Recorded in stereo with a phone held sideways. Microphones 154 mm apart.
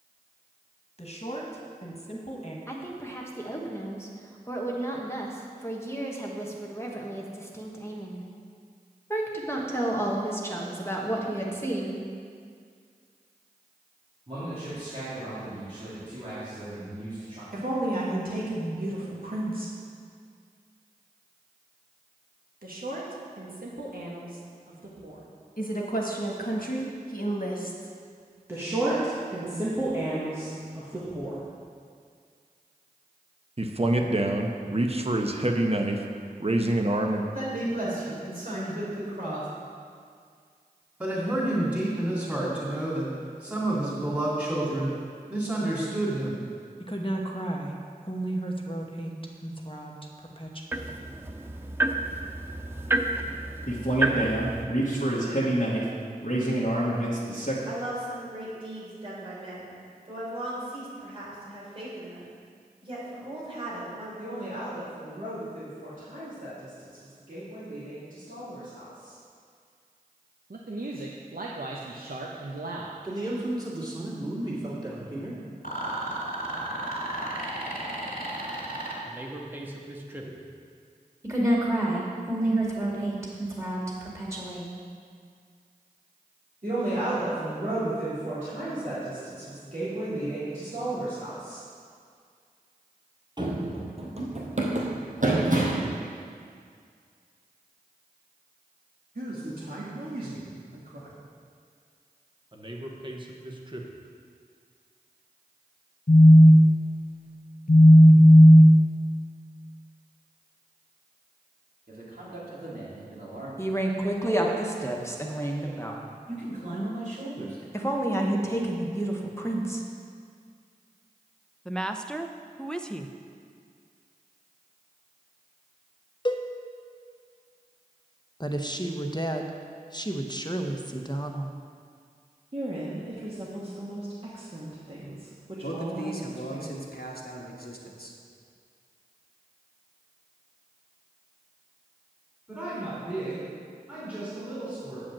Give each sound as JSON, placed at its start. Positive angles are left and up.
{"t": 1.0, "sound": "a woman speaking", "side_deg": 45, "distance_m": 1.3}
{"t": 2.7, "sound": "a woman speaking", "side_deg": 15, "distance_m": 1.2}
{"t": 9.1, "sound": "a woman speaking", "side_deg": 15, "distance_m": 1.3}
{"t": 14.3, "sound": "a man speaking", "side_deg": -40, "distance_m": 2.5}
{"t": 17.5, "sound": "a woman speaking", "side_deg": -70, "distance_m": 2.0}
{"t": 22.6, "sound": "a woman speaking", "side_deg": -70, "distance_m": 1.7}
{"t": 25.6, "sound": "a woman speaking", "side_deg": 70, "distance_m": 1.4}
{"t": 28.5, "sound": "a woman speaking", "side_deg": -15, "distance_m": 1.5}
{"t": 33.6, "sound": "a man speaking", "side_deg": -40, "distance_m": 0.7}
{"t": 37.3, "sound": "a man speaking", "side_deg": -65, "distance_m": 3.0}
{"t": 41.0, "sound": "a man speaking", "side_deg": -10, "distance_m": 2.0}
{"t": 46.8, "sound": "a woman speaking", "side_deg": 35, "distance_m": 1.0}
{"t": 50.7, "sound": "ticking", "side_deg": -15, "distance_m": 0.5}
{"t": 53.7, "sound": "a man speaking", "side_deg": 55, "distance_m": 1.3}
{"t": 57.7, "sound": "a woman speaking", "side_deg": -40, "distance_m": 3.5}
{"t": 64.2, "sound": "a woman speaking", "side_deg": -55, "distance_m": 2.5}
{"t": 70.5, "sound": "a man speaking", "side_deg": -70, "distance_m": 0.7}
{"t": 73.0, "sound": "a man speaking", "side_deg": -25, "distance_m": 2.0}
{"t": 75.6, "sound": "a rattle", "side_deg": 65, "distance_m": 2.5}
{"t": 79.0, "sound": "a man speaking", "side_deg": -10, "distance_m": 1.2}
{"t": 81.2, "sound": "a woman speaking", "side_deg": -20, "distance_m": 2.0}
{"t": 86.6, "sound": "a woman speaking", "side_deg": -55, "distance_m": 3.0}
{"t": 93.4, "sound": "running footsteps", "side_deg": -30, "distance_m": 1.2}
{"t": 99.2, "sound": "a man speaking", "side_deg": -85, "distance_m": 1.6}
{"t": 102.5, "sound": "a man speaking", "side_deg": -30, "distance_m": 1.0}
{"t": 106.1, "sound": "a phone buzzing", "side_deg": 70, "distance_m": 0.6}
{"t": 111.9, "sound": "a man speaking", "side_deg": -80, "distance_m": 2.5}
{"t": 113.6, "sound": "a woman speaking", "side_deg": 20, "distance_m": 1.1}
{"t": 116.3, "sound": "a man speaking", "side_deg": -55, "distance_m": 3.5}
{"t": 117.7, "sound": "a woman speaking", "side_deg": 20, "distance_m": 1.1}
{"t": 121.7, "sound": "a woman speaking", "side_deg": 5, "distance_m": 0.5}
{"t": 126.2, "sound": "a cowbell", "side_deg": 30, "distance_m": 0.5}
{"t": 128.4, "sound": "a woman speaking", "side_deg": 30, "distance_m": 0.6}
{"t": 132.5, "sound": "a woman speaking", "side_deg": -40, "distance_m": 1.2}
{"t": 135.6, "sound": "a man speaking", "side_deg": 80, "distance_m": 1.2}
{"t": 142.5, "sound": "a woman speaking", "side_deg": -15, "distance_m": 3.5}